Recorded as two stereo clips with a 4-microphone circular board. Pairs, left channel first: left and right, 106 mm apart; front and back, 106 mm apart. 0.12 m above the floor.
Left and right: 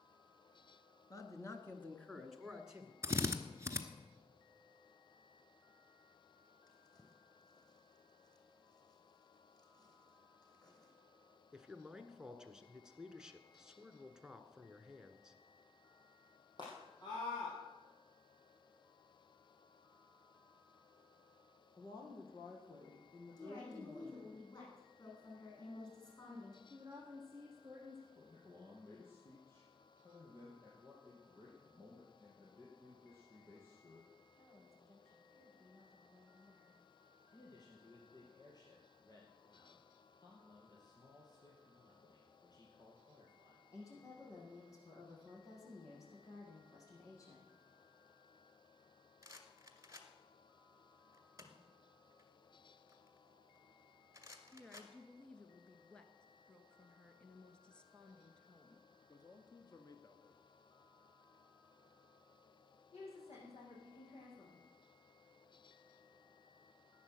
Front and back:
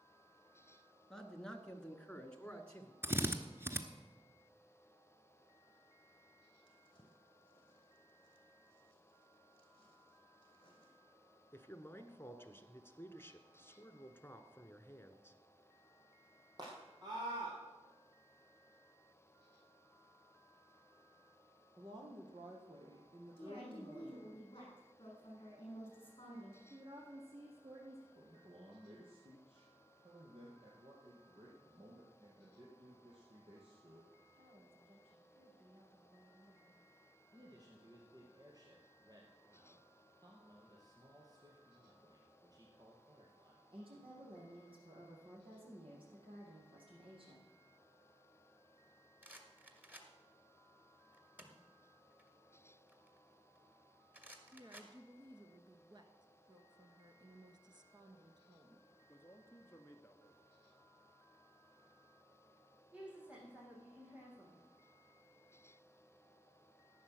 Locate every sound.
1.1 s a man speaking: 85° left, 1.7 m; by 2.9 s 50° right, 1.4 m
3.0 s a drill: 130° right, 1.1 m
6.7 s a drawer: 40° left, 3 m
11.5 s a man speaking: 15° right, 1.1 m
16.6 s a scream: 135° left, 4.5 m
21.8 s a woman speaking: 140° left, 4 m
23.4 s a woman speaking: 40° left, 7 m
26.7 s a woman speaking: 170° right, 4 m
28.1 s a man speaking: 155° left, 3 m
34.3 s a woman speaking: 150° left, 8 m
37.3 s a man speaking: 135° left, 3 m
43.7 s a woman speaking: 150° left, 6 m
49.2 s a rattle: 120° right, 1.8 m
54.5 s a woman speaking: 170° left, 1.4 m
59.0 s a man speaking: 55° left, 1.4 m
62.9 s a woman speaking: 100° left, 6.5 m